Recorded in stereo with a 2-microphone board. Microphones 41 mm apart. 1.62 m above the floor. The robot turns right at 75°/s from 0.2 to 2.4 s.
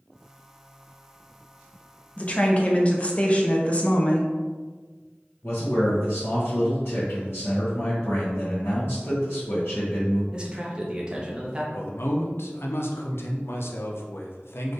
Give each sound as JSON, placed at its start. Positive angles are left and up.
{"t": 2.2, "sound": "a woman speaking", "side_deg": 35, "distance_m": 0.6}
{"t": 5.4, "sound": "a man speaking", "side_deg": 75, "distance_m": 1.6}
{"t": 10.3, "sound": "a man speaking", "side_deg": -20, "distance_m": 0.9}
{"t": 11.7, "sound": "a man speaking", "side_deg": 75, "distance_m": 0.6}